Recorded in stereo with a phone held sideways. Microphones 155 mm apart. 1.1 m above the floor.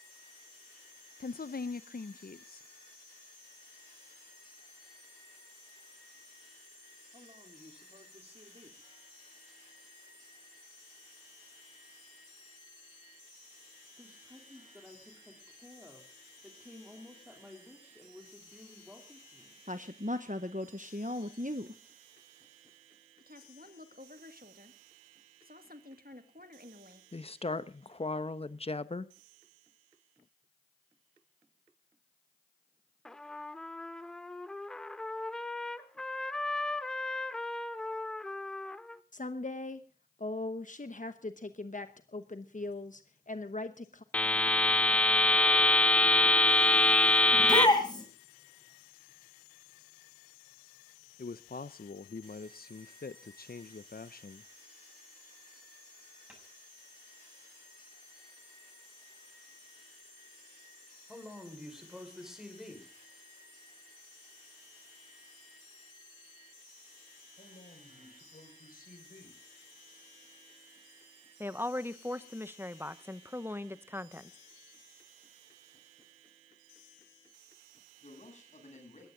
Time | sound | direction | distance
1.2 | a woman speaking | 80° left | 0.5 m
7.1 | a man speaking | 40° right (ahead or behind) | 3.5 m
14.0 | a woman speaking | 10° right (ahead or behind) | 3 m
19.7 | a woman speaking | 55° right (ahead or behind) | 0.9 m
23.2 | a woman speaking | 75° right (ahead or behind) | 2.0 m
27.1 | a woman speaking | 40° left (ahead or behind) | 0.8 m
33.0 | a trumpet | 5° left (ahead or behind) | 0.8 m
39.1 | a woman speaking | 55° left (ahead or behind) | 1.1 m
44.1 | a buzzer | 5° left (ahead or behind) | 0.7 m
47.3 | a shout | 25° left (ahead or behind) | 7.5 m
51.2 | a man speaking | 80° left | 0.5 m
56.3 | a cupboard door | 10° right (ahead or behind) | 7.5 m
61.1 | a man speaking | 5° right (ahead or behind) | 5 m
67.4 | a man speaking | 70° left (ahead or behind) | 5.5 m
71.4 | a woman speaking | 15° right (ahead or behind) | 0.9 m
78.0 | a man speaking | 50° left (ahead or behind) | 8.5 m